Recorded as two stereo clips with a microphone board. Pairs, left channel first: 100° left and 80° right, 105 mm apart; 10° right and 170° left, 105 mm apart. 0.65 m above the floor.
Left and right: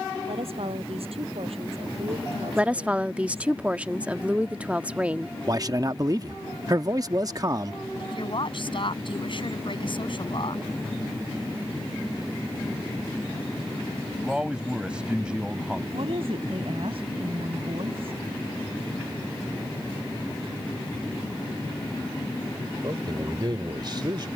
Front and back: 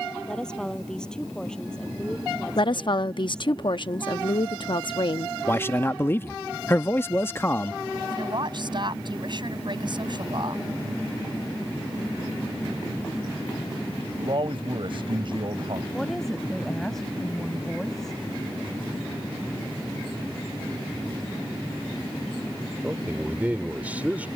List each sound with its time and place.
0.3 s a woman speaking: 95° right
2.6 s a woman speaking: 5° right
5.5 s a man speaking: 65° right
8.0 s a woman speaking: 130° left
14.2 s a man speaking: 160° right
15.9 s a woman speaking: 95° right
22.8 s a man speaking: 115° right